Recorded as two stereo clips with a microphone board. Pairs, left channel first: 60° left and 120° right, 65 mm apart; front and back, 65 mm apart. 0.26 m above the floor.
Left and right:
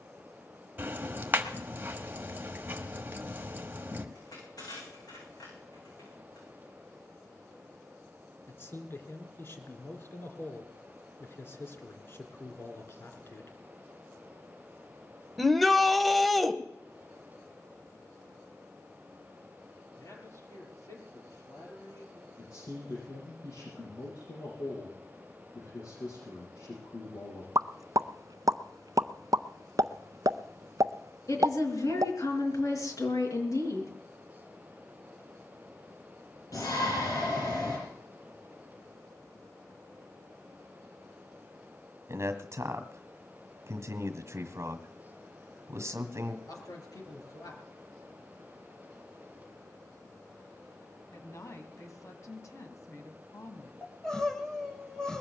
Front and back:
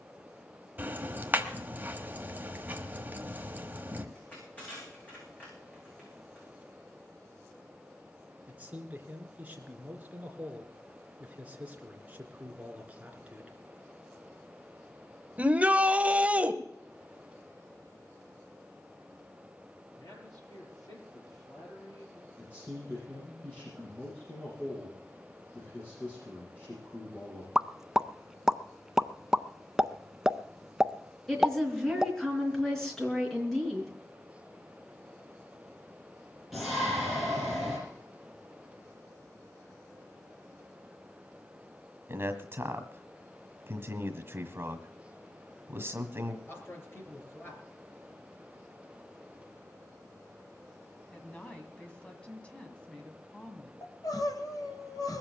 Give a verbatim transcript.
It seemed to him he should be most in the hole if his history should prove all exactitude. No! An atmosphere thick with flattery. It seemed to him he should be most in the hole if his history should prove all exactitude. It is a very commonplace story indeed. And at the top, continued the tree frog, was something. Ostrich people flat. At night, they slept in tents made of palm leaves.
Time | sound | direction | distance
0.8 | ticking | 150° right | 1.3 m
4.2 | crushing | 65° left | 9.5 m
8.5 | a man speaking | 110° left | 3 m
15.4 | a shout | 150° left | 0.9 m
19.9 | a man speaking | 25° left | 6.5 m
22.4 | a man speaking | 65° left | 6.5 m
27.6 | a pop | 100° right | 0.5 m
31.3 | a woman speaking | 80° left | 4 m
36.5 | a shout | 90° left | 6.5 m
42.1 | a man speaking | 140° right | 1.7 m
46.5 | a man speaking | 50° left | 4 m
51.1 | a woman speaking | 65° left | 2 m
53.8 | crying | 20° right | 1.4 m